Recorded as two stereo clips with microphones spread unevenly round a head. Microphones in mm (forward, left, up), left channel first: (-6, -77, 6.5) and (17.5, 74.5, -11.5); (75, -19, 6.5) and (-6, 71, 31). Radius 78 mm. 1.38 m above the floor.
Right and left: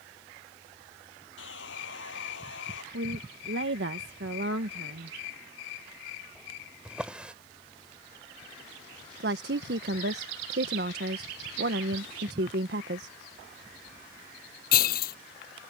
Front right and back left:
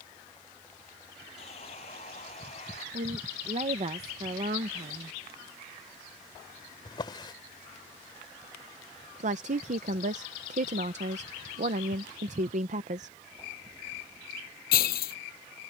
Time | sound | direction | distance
1.4 | sawing | 100° right | ?
2.9 | a woman speaking | 95° left | ?
6.8 | a drawer | 10° right | ?
9.2 | a woman speaking | 105° left | ?
14.7 | breaking glass | 75° right | ?